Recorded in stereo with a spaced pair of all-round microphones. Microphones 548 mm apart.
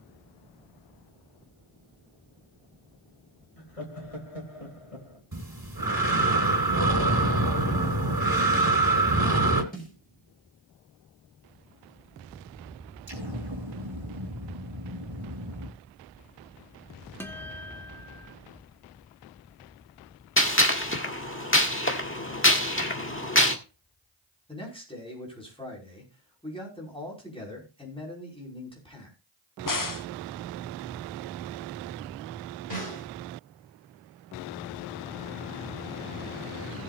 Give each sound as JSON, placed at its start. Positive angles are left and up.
{"t": 3.6, "sound": "laughter", "side_deg": 80, "distance_m": 3.0}
{"t": 5.3, "sound": "breathing", "side_deg": -40, "distance_m": 2.5}
{"t": 9.7, "sound": "a snare drum", "side_deg": 15, "distance_m": 5.0}
{"t": 13.1, "sound": "an explosion", "side_deg": -55, "distance_m": 2.5}
{"t": 17.2, "sound": "a guitar", "side_deg": 5, "distance_m": 1.1}
{"t": 20.4, "sound": "a gunshot", "side_deg": 20, "distance_m": 1.6}
{"t": 24.5, "sound": "a man speaking", "side_deg": 10, "distance_m": 5.0}
{"t": 29.6, "sound": "a crack", "side_deg": 40, "distance_m": 0.7}
{"t": 32.7, "sound": "a snare drum", "side_deg": 40, "distance_m": 8.0}